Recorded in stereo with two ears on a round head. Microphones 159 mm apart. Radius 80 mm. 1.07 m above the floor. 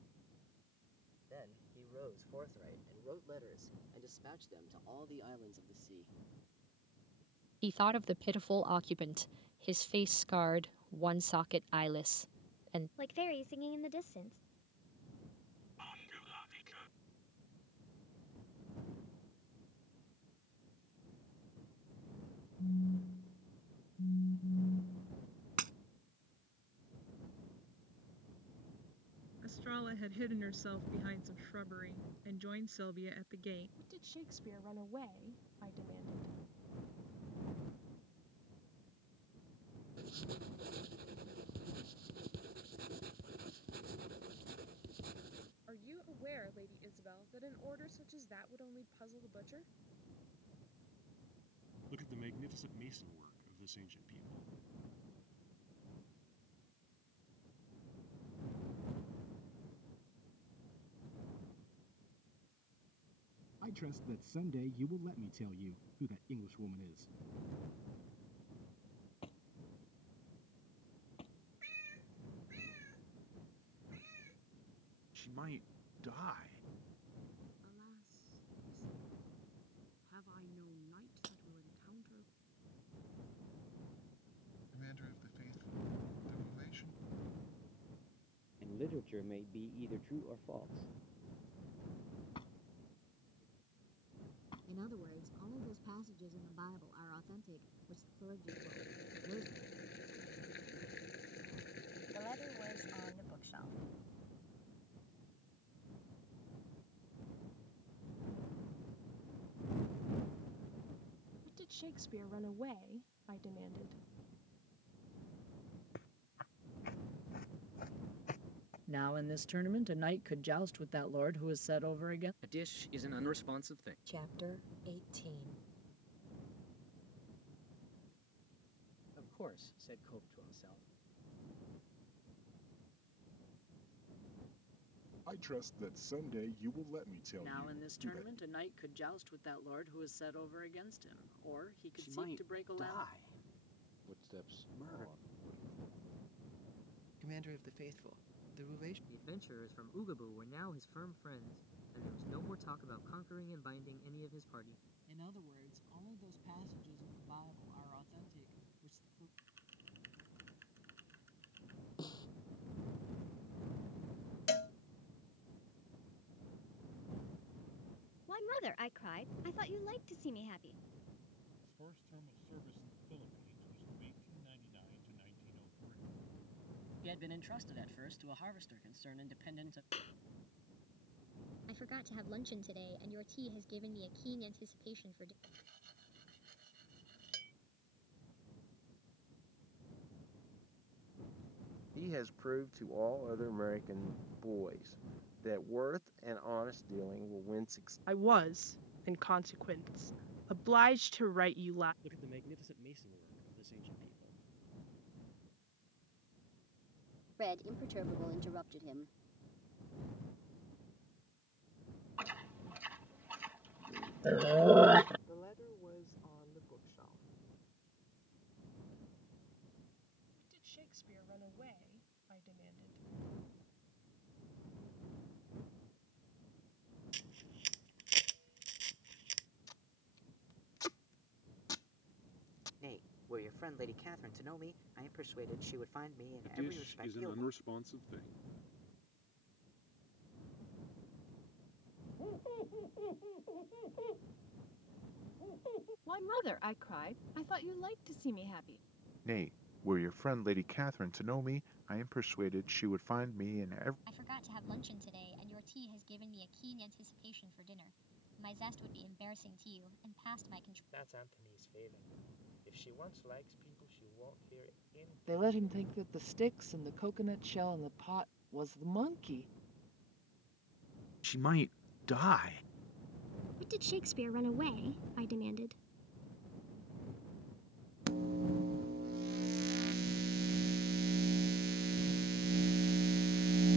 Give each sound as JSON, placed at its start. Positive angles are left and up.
{"t": 1.3, "sound": "a man speaking", "side_deg": -15}
{"t": 7.6, "sound": "a woman speaking", "side_deg": -30}
{"t": 13.0, "sound": "a woman speaking", "side_deg": 40}
{"t": 15.8, "sound": "whispering", "side_deg": -5}
{"t": 22.6, "sound": "a phone buzzing", "side_deg": 65}
{"t": 25.6, "sound": "breaking glass", "side_deg": -55}
{"t": 29.4, "sound": "a woman speaking", "side_deg": -75}
{"t": 33.8, "sound": "a woman speaking", "side_deg": -20}
{"t": 40.0, "sound": "writing", "side_deg": -55}
{"t": 45.7, "sound": "a woman speaking", "side_deg": -20}
{"t": 51.9, "sound": "a man speaking", "side_deg": -45}
{"t": 63.6, "sound": "a man speaking", "side_deg": -50}
{"t": 69.2, "sound": "a drawer", "side_deg": 35}
{"t": 71.6, "sound": "a cat meowing", "side_deg": -20}
{"t": 75.2, "sound": "a man speaking", "side_deg": -75}
{"t": 77.6, "sound": "a woman speaking", "side_deg": -60}
{"t": 81.2, "sound": "breaking glass", "side_deg": -45}
{"t": 84.7, "sound": "a man speaking", "side_deg": 80}
{"t": 88.6, "sound": "a man speaking", "side_deg": -5}
{"t": 92.3, "sound": "a drawer", "side_deg": 30}
{"t": 94.7, "sound": "a woman speaking", "side_deg": -25}
{"t": 98.5, "sound": "boiling", "side_deg": 60}
{"t": 102.1, "sound": "a woman speaking", "side_deg": 10}
{"t": 111.5, "sound": "a woman speaking", "side_deg": -25}
{"t": 116.0, "sound": "footsteps", "side_deg": 70}
{"t": 118.9, "sound": "a man speaking", "side_deg": -50}
{"t": 122.4, "sound": "a man speaking", "side_deg": -65}
{"t": 124.1, "sound": "a woman speaking", "side_deg": -30}
{"t": 129.2, "sound": "a man speaking", "side_deg": 25}
{"t": 135.3, "sound": "a man speaking", "side_deg": -20}
{"t": 137.4, "sound": "a man speaking", "side_deg": 85}
{"t": 142.0, "sound": "a man speaking", "side_deg": 25}
{"t": 144.1, "sound": "footsteps", "side_deg": -25}
{"t": 147.2, "sound": "a man speaking", "side_deg": -55}
{"t": 149.1, "sound": "a man speaking", "side_deg": 20}
{"t": 155.1, "sound": "a woman speaking", "side_deg": -35}
{"t": 159.4, "sound": "typing on a keyboard", "side_deg": -15}
{"t": 162.0, "sound": "a snare drum", "side_deg": 25}
{"t": 164.5, "sound": "a cowbell", "side_deg": 70}
{"t": 168.3, "sound": "a woman speaking", "side_deg": 40}
{"t": 171.6, "sound": "a man speaking", "side_deg": -40}
{"t": 177.0, "sound": "a man speaking", "side_deg": -50}
{"t": 179.9, "sound": "a clap", "side_deg": 40}
{"t": 181.7, "sound": "a woman speaking", "side_deg": -30}
{"t": 185.4, "sound": "cutlery clinking", "side_deg": -60}
{"t": 191.9, "sound": "a man speaking", "side_deg": -20}
{"t": 198.1, "sound": "a woman speaking", "side_deg": -70}
{"t": 202.0, "sound": "a man speaking", "side_deg": -75}
{"t": 207.4, "sound": "a woman speaking", "side_deg": -20}
{"t": 212.2, "sound": "chewing", "side_deg": -10}
{"t": 215.3, "sound": "a woman speaking", "side_deg": 15}
{"t": 220.4, "sound": "a woman speaking", "side_deg": -55}
{"t": 227.1, "sound": "a camera shutter", "side_deg": -75}
{"t": 229.7, "sound": "tape being pulled", "side_deg": 20}
{"t": 232.8, "sound": "a man speaking", "side_deg": -20}
{"t": 236.4, "sound": "a man speaking", "side_deg": 75}
{"t": 242.2, "sound": "a squeak", "side_deg": 30}
{"t": 246.1, "sound": "a woman speaking", "side_deg": 30}
{"t": 249.2, "sound": "a man speaking", "side_deg": -15}
{"t": 254.1, "sound": "a woman speaking", "side_deg": -30}
{"t": 260.9, "sound": "a man speaking", "side_deg": 35}
{"t": 265.3, "sound": "a woman speaking", "side_deg": -40}
{"t": 271.2, "sound": "a man speaking", "side_deg": 80}
{"t": 273.6, "sound": "a woman speaking", "side_deg": -40}
{"t": 278.1, "sound": "a microwave", "side_deg": -55}